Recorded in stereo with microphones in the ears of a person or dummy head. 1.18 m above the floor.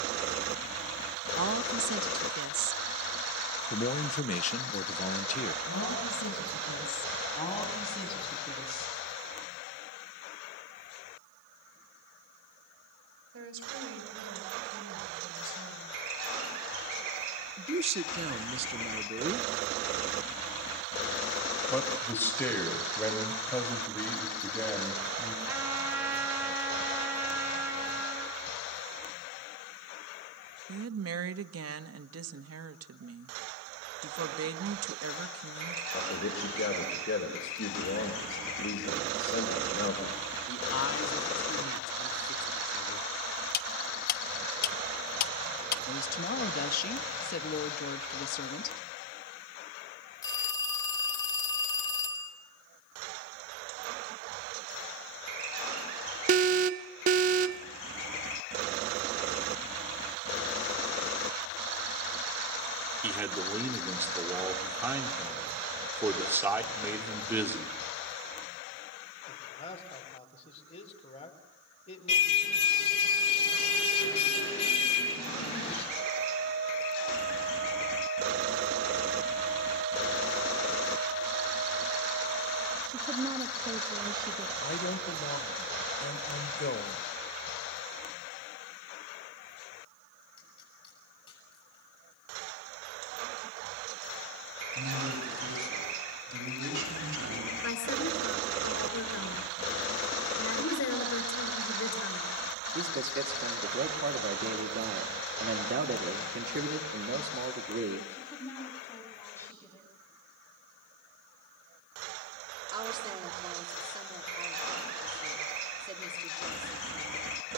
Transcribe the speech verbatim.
All consented to this. For more information or to volunteer. All consented to this. All consented to this. There is really little in this room. Do sit down, Mister Marbury. But the stare, when presently it began. He had married again and disinherited me. He forbade me to ever communicate. After which he gathered together his few belongings, the leisure of the center of the mountain. The eyes of the two men fixed each other. Comes tomorrow, does she? Said Lord George to the servant. He had to lean against the wall behind him, for the sight made him busy. If the last hypothesis is correct, it will be. She could not have played the way she did. I don't belong, and I'm going. By seven o'clock, we're gone. Mademoiselle Bertrand has retired. These biscuits formed a great part of our daily diet, and undoubtedly contributed in no small degree. Our Santa Claus is somewhat uncomfortable, said Mister Joseph.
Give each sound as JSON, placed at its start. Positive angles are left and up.
{"t": 1.3, "sound": "a woman speaking", "side_deg": -70, "distance_m": 0.8}
{"t": 3.7, "sound": "a man speaking", "side_deg": 40, "distance_m": 0.6}
{"t": 5.7, "sound": "a woman speaking", "side_deg": 75, "distance_m": 6.0}
{"t": 7.3, "sound": "a woman speaking", "side_deg": 35, "distance_m": 8.0}
{"t": 13.3, "sound": "a woman speaking", "side_deg": -85, "distance_m": 4.5}
{"t": 17.6, "sound": "a man speaking", "side_deg": -30, "distance_m": 0.6}
{"t": 21.7, "sound": "a man speaking", "side_deg": 15, "distance_m": 4.5}
{"t": 25.5, "sound": "a trumpet", "side_deg": -5, "distance_m": 9.0}
{"t": 30.7, "sound": "a woman speaking", "side_deg": -75, "distance_m": 1.1}
{"t": 35.9, "sound": "a man speaking", "side_deg": 75, "distance_m": 3.5}
{"t": 40.5, "sound": "a man speaking", "side_deg": 65, "distance_m": 3.0}
{"t": 43.5, "sound": "cutlery clinking", "side_deg": 60, "distance_m": 1.0}
{"t": 45.9, "sound": "a woman speaking", "side_deg": 60, "distance_m": 1.1}
{"t": 50.2, "sound": "a phone ringing", "side_deg": 30, "distance_m": 3.5}
{"t": 56.3, "sound": "an alarm", "side_deg": -40, "distance_m": 0.7}
{"t": 63.0, "sound": "a man speaking", "side_deg": -5, "distance_m": 2.5}
{"t": 69.3, "sound": "a man speaking", "side_deg": 45, "distance_m": 4.5}
{"t": 72.1, "sound": "a car horn", "side_deg": 45, "distance_m": 8.5}
{"t": 76.0, "sound": "a flute", "side_deg": -55, "distance_m": 4.0}
{"t": 82.9, "sound": "a woman speaking", "side_deg": -20, "distance_m": 0.9}
{"t": 84.6, "sound": "a man speaking", "side_deg": 45, "distance_m": 1.5}
{"t": 90.4, "sound": "a pop", "side_deg": 35, "distance_m": 9.0}
{"t": 94.8, "sound": "a man speaking", "side_deg": -65, "distance_m": 7.5}
{"t": 97.6, "sound": "a woman speaking", "side_deg": 75, "distance_m": 6.0}
{"t": 102.8, "sound": "a man speaking", "side_deg": -55, "distance_m": 2.0}
{"t": 108.1, "sound": "a woman speaking", "side_deg": 20, "distance_m": 9.5}
{"t": 112.7, "sound": "a woman speaking", "side_deg": -20, "distance_m": 3.0}